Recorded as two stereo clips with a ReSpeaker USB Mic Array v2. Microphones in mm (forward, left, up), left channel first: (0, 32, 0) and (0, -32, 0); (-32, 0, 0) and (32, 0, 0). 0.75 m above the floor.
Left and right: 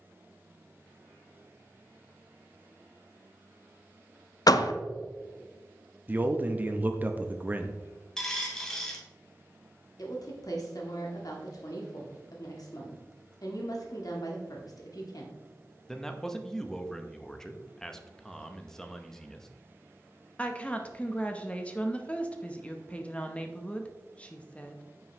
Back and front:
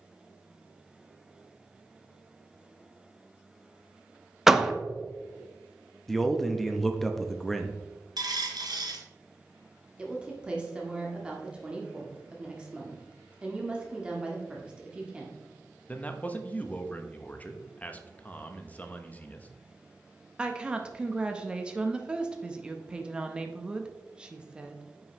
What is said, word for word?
The old Indian looked up with a grin. It will take place somewhere about the twenty-fourth of next month, and you must come down by the first if you can. Then that wasn't you over in the orchard? Asked Tom in some uneasiness. I can't congratulate you on the first visit you have paid in our neighborhood, she said.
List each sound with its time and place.
4.5 s a door slam: 80° left, 0.6 m
6.1 s a man speaking: 100° right, 0.8 m
8.2 s a dropped coin: 10° left, 1.5 m
10.0 s a woman speaking: 75° left, 1.5 m
15.9 s a man speaking: 165° left, 0.7 m
20.4 s a woman speaking: 50° left, 0.8 m